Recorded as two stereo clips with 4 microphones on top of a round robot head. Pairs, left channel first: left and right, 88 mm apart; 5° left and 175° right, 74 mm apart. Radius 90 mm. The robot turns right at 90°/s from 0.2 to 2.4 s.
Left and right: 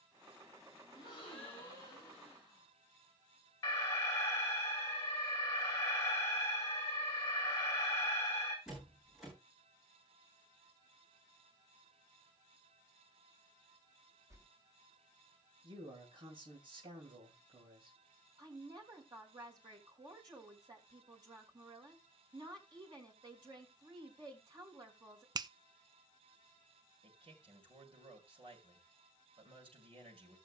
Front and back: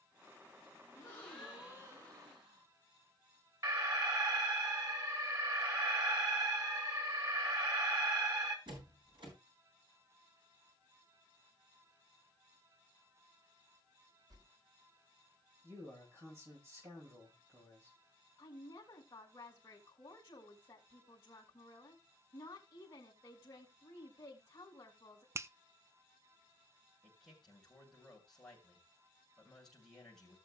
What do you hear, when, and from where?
0.9 s a gasp: 45° left, 8 m; by 2.7 s straight behind, 8 m
3.6 s an alarm: 145° left, 2.5 m
8.7 s a door slam: 175° right, 8 m
14.3 s a whoosh: 145° right, 1.2 m
15.6 s a man speaking: 115° right, 5 m
18.4 s a woman speaking: 50° right, 4.5 m
25.4 s a finger snap: 125° right, 0.5 m
27.0 s a man speaking: 80° right, 6.5 m